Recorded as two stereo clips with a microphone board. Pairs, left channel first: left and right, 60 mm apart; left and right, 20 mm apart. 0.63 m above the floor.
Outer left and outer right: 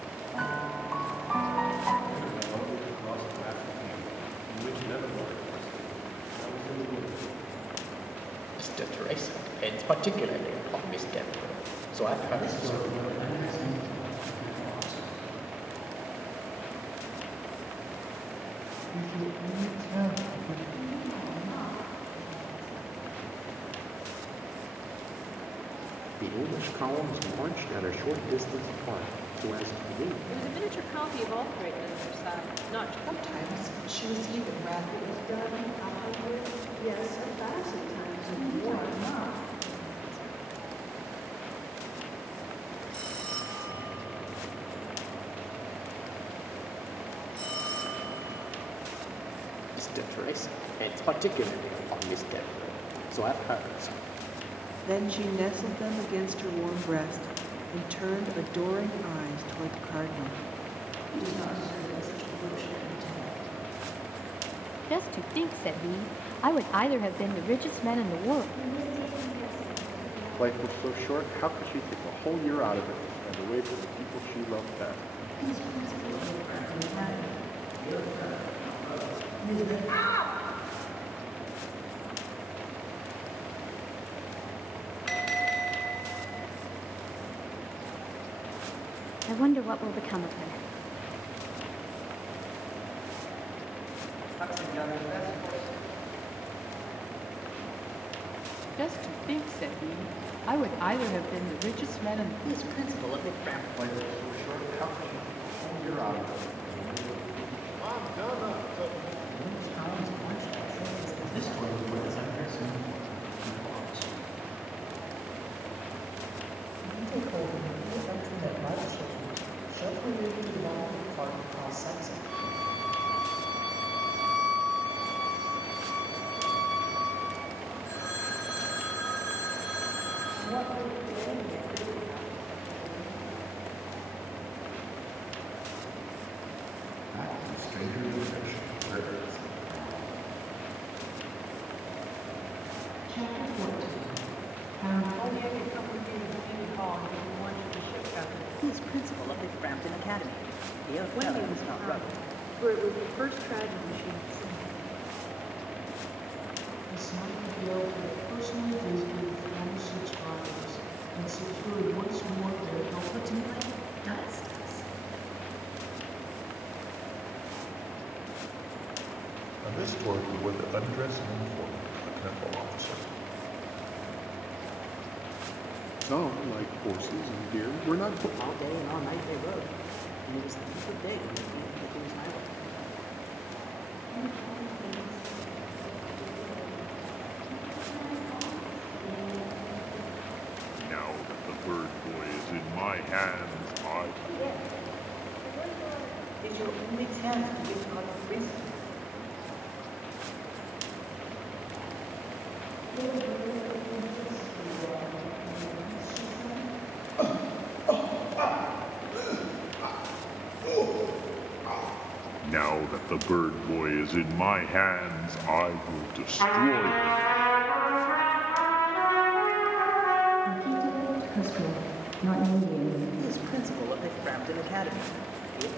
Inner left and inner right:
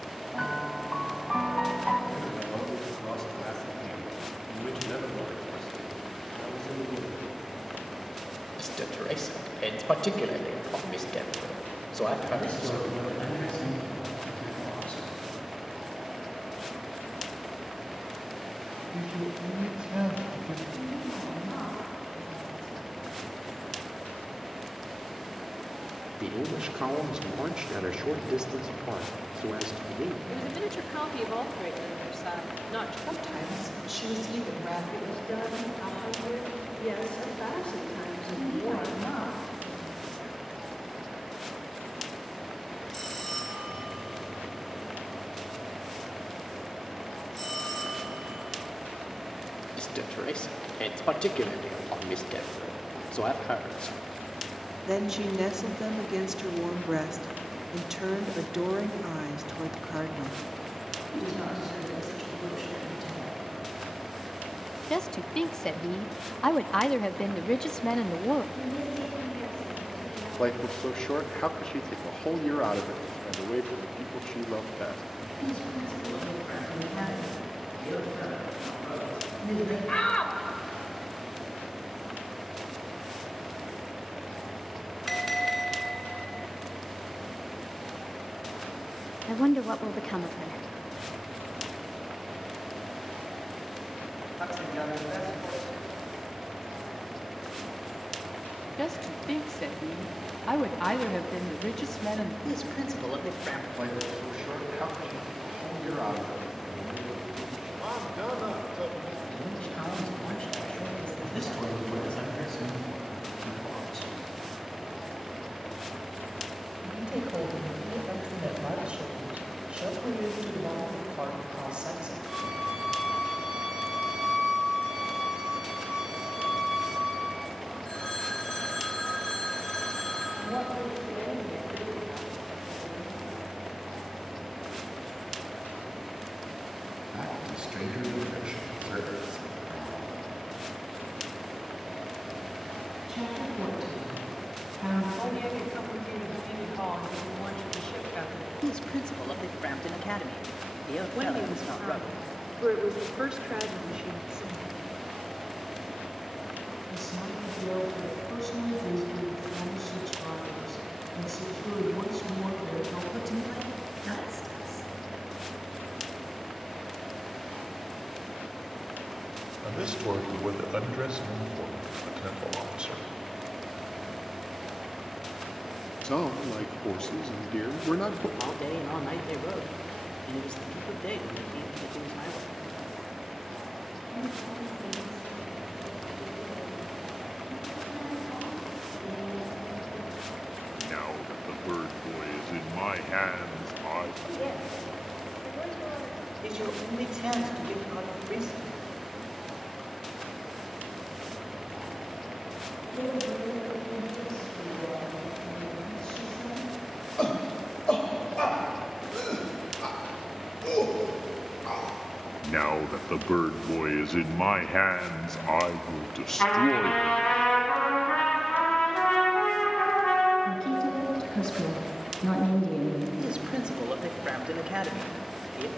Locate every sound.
0.3 s a piano: 5° right (ahead or behind), 1.6 m
2.1 s a man speaking: 25° left (ahead or behind), 4 m
8.6 s a man speaking: 15° left (ahead or behind), 2.5 m
12.3 s a man speaking: 75° left (ahead or behind), 9 m
18.9 s a man speaking: 35° right (ahead or behind), 2 m
20.7 s a woman speaking: 40° left (ahead or behind), 7.5 m
26.1 s a man speaking: 45° right (ahead or behind), 1.6 m
30.3 s a woman speaking: 20° left (ahead or behind), 1.7 m
33.1 s a woman speaking: 10° right (ahead or behind), 2 m
34.9 s a woman speaking: 70° left (ahead or behind), 3 m
38.3 s a woman speaking: 70° left (ahead or behind), 3.5 m
42.9 s a bell: 15° left (ahead or behind), 3.5 m
49.8 s a man speaking: 55° left (ahead or behind), 1.3 m
54.9 s a woman speaking: 25° right (ahead or behind), 1.2 m
61.1 s a woman speaking: 5° left (ahead or behind), 6 m
64.9 s a woman speaking: 30° left (ahead or behind), 0.6 m
68.5 s a woman speaking: 60° left (ahead or behind), 8 m
70.4 s a man speaking: 35° left (ahead or behind), 1.0 m
75.4 s a man speaking: 70° left (ahead or behind), 7 m
79.9 s a shout: 65° left (ahead or behind), 2.0 m
85.1 s a bell: 10° left (ahead or behind), 3.5 m
89.3 s a woman speaking: 20° left (ahead or behind), 0.6 m
94.4 s a man speaking: 15° left (ahead or behind), 3.5 m
98.8 s a woman speaking: 15° left (ahead or behind), 1.1 m
102.5 s a man speaking: 25° left (ahead or behind), 2 m
103.8 s a man speaking: 25° right (ahead or behind), 3.5 m
107.8 s a man speaking: 20° right (ahead or behind), 2.5 m
109.2 s a man speaking: 60° left (ahead or behind), 4.5 m
111.2 s a man speaking: 20° left (ahead or behind), 5 m
116.8 s a woman speaking: 50° right (ahead or behind), 3 m
122.2 s a violin: 5° right (ahead or behind), 8.5 m
127.8 s a phone ringing: 50° left (ahead or behind), 6.5 m
130.4 s a woman speaking: 5° left (ahead or behind), 3 m
137.1 s a man speaking: 40° right (ahead or behind), 5 m
143.1 s a woman speaking: 15° right (ahead or behind), 6 m
145.2 s a woman speaking: 35° left (ahead or behind), 3 m
148.6 s a man speaking: 40° left (ahead or behind), 1.1 m
151.1 s a woman speaking: 35° right (ahead or behind), 1.4 m
156.9 s a woman speaking: 10° left (ahead or behind), 5 m
163.1 s a woman speaking: 5° left (ahead or behind), 5 m
169.6 s a man speaking: 55° right (ahead or behind), 1.8 m
176.0 s a man speaking: 35° left (ahead or behind), 0.8 m
178.4 s a man speaking: 65° left (ahead or behind), 1.7 m
183.9 s a woman speaking: 10° left (ahead or behind), 9.5 m
190.8 s a man speaking: 15° left (ahead or behind), 0.5 m
194.2 s a woman speaking: 40° left (ahead or behind), 3.5 m
196.4 s a man speaking: 40° right (ahead or behind), 2.0 m
202.9 s a woman speaking: 50° left (ahead or behind), 8 m
207.2 s a shout: 45° left (ahead or behind), 2.5 m
212.4 s a man speaking: 15° left (ahead or behind), 0.6 m
216.4 s a trumpet: 80° left, 5 m
220.4 s a woman speaking: 40° left (ahead or behind), 5.5 m
223.2 s a man speaking: 55° right (ahead or behind), 1.8 m